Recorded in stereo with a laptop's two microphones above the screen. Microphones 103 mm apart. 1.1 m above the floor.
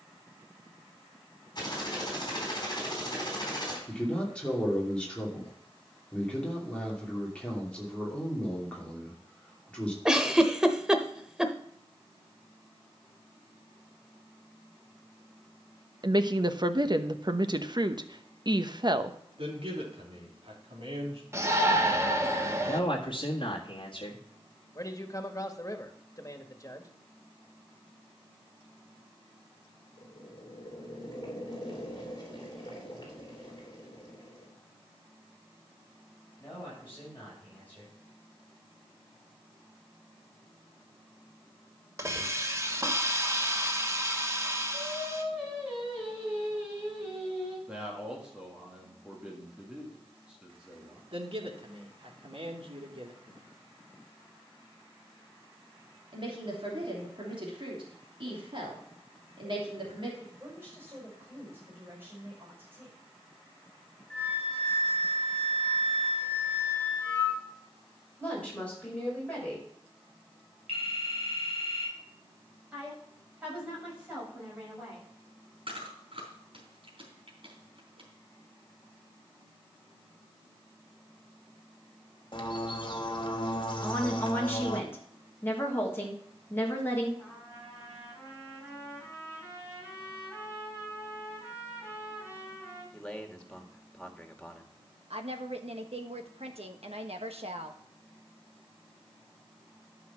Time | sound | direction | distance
1.6 | typing on a keyboard | 40° left (ahead or behind) | 4.5 m
3.9 | a man speaking | 10° left (ahead or behind) | 2.5 m
10.1 | a giggle | 5° right (ahead or behind) | 0.8 m
16.0 | a woman speaking | 45° right (ahead or behind) | 0.9 m
19.4 | a man speaking | 65° right (ahead or behind) | 3 m
21.3 | a shout | 25° right (ahead or behind) | 1.3 m
22.6 | a man speaking | 55° left (ahead or behind) | 1.7 m
24.8 | a man speaking | 30° left (ahead or behind) | 1.6 m
30.0 | boiling | 40° left (ahead or behind) | 3 m
36.4 | a man speaking | 20° left (ahead or behind) | 6.5 m
42.0 | a hiss | 30° right (ahead or behind) | 2 m
44.7 | singing | 10° right (ahead or behind) | 4 m
47.7 | a man speaking | 10° right (ahead or behind) | 2 m
51.1 | a man speaking | 65° right (ahead or behind) | 2.5 m
56.1 | a woman speaking | 55° right (ahead or behind) | 3 m
60.2 | a woman speaking | 20° right (ahead or behind) | 5.5 m
64.1 | a flute | 15° left (ahead or behind) | 4 m
68.2 | a woman speaking | 15° left (ahead or behind) | 5 m
70.7 | a phone ringing | 75° right (ahead or behind) | 2.5 m
72.7 | a woman speaking | 10° right (ahead or behind) | 6 m
75.7 | chewing | 60° right (ahead or behind) | 4 m
82.3 | a bird | 50° left (ahead or behind) | 1.0 m
83.8 | a woman speaking | 20° left (ahead or behind) | 1.5 m
87.2 | a trumpet | 25° left (ahead or behind) | 6.5 m
92.9 | a man speaking | 10° left (ahead or behind) | 2 m
95.1 | a woman speaking | 75° right (ahead or behind) | 1.3 m